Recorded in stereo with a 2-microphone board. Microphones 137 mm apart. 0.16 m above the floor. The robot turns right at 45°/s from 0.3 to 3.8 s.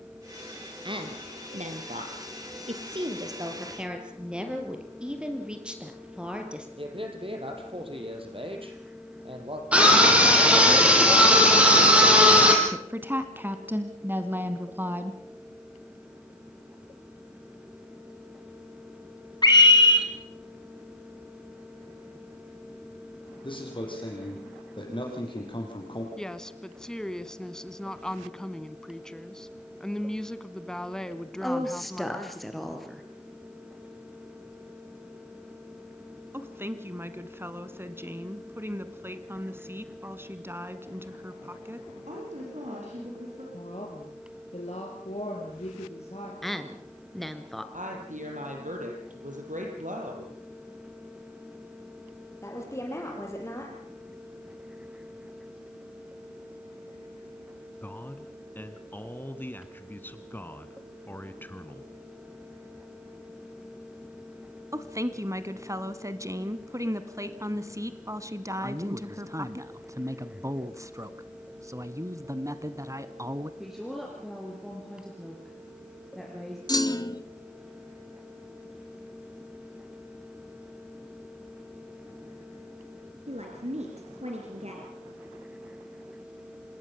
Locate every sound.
0.8 s a woman speaking: 140° right, 3.5 m; by 6.7 s 10° right, 3.5 m
6.8 s a man speaking: 45° right (ahead or behind), 4.5 m
9.7 s a scream: 10° right (ahead or behind), 6 m
12.7 s a woman speaking: 15° right (ahead or behind), 1.5 m
19.4 s a scream: 35° left (ahead or behind), 1.9 m
23.4 s a man speaking: 40° left (ahead or behind), 7 m
26.2 s a woman speaking: 5° left (ahead or behind), 1.0 m
31.4 s a woman speaking: centre (ahead or behind), 3 m
36.3 s a woman speaking: 20° right (ahead or behind), 1.4 m
42.1 s a woman speaking: 60° right (ahead or behind), 8.5 m
43.5 s a woman speaking: 55° left (ahead or behind), 3.5 m
46.4 s a woman speaking: centre (ahead or behind), 1.8 m
47.7 s a woman speaking: 75° right (ahead or behind), 5 m
52.4 s a woman speaking: 20° left (ahead or behind), 5.5 m
57.8 s a man speaking: 15° left (ahead or behind), 1.6 m
64.7 s a woman speaking: 25° right (ahead or behind), 1.1 m
68.6 s a man speaking: 25° right (ahead or behind), 1.2 m
73.6 s a woman speaking: centre (ahead or behind), 3 m
76.7 s a clunk: 30° left (ahead or behind), 0.7 m
83.3 s a woman speaking: 55° right (ahead or behind), 3 m